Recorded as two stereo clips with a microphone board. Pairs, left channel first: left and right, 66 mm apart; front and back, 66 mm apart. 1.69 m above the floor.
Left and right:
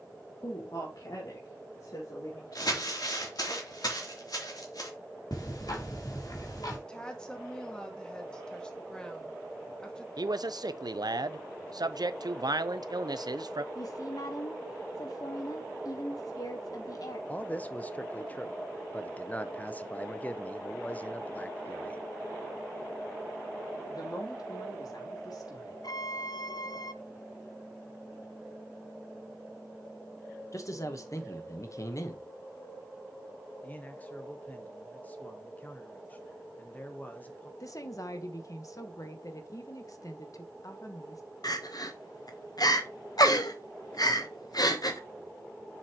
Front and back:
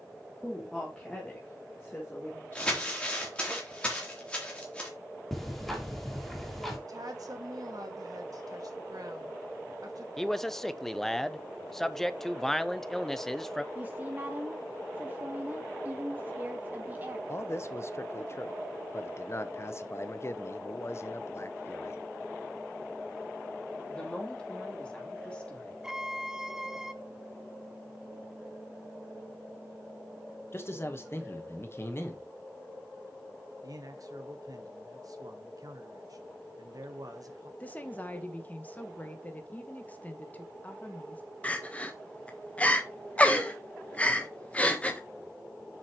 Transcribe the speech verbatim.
Ooh, volcanic, says Alina. Tad suddenly allowed the head to touch the ground. After he was a sickly lad, subject to violent illnesses from... You see, madam, said Florina, even the spirits of the air. All this was strictly true, but it did not pacify McGivney, who was in a black fury. The moment Una was out of the story. Just as I was thinking of him, he came in. The inexorable pendulum had swung the counter direction, and there was... This anxiety became so great that it even extended to Aramis.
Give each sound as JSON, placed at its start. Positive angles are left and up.
{"t": 0.4, "sound": "a woman speaking", "azimuth_deg": 80, "distance_m": 2.5}
{"t": 2.5, "sound": "crumpling", "azimuth_deg": 70, "distance_m": 3.5}
{"t": 5.3, "sound": "ticking", "azimuth_deg": 85, "distance_m": 2.5}
{"t": 6.9, "sound": "a woman speaking", "azimuth_deg": 165, "distance_m": 2.0}
{"t": 10.2, "sound": "a man speaking", "azimuth_deg": -85, "distance_m": 0.7}
{"t": 13.8, "sound": "a woman speaking", "azimuth_deg": 120, "distance_m": 1.4}
{"t": 17.3, "sound": "a man speaking", "azimuth_deg": 30, "distance_m": 0.8}
{"t": 23.9, "sound": "a woman speaking", "azimuth_deg": 75, "distance_m": 3.5}
{"t": 25.8, "sound": "a violin", "azimuth_deg": 100, "distance_m": 0.6}
{"t": 30.5, "sound": "a man speaking", "azimuth_deg": 50, "distance_m": 1.3}
{"t": 33.6, "sound": "a man speaking", "azimuth_deg": 155, "distance_m": 1.3}
{"t": 37.6, "sound": "a woman speaking", "azimuth_deg": 65, "distance_m": 1.3}
{"t": 41.4, "sound": "crying", "azimuth_deg": 70, "distance_m": 1.2}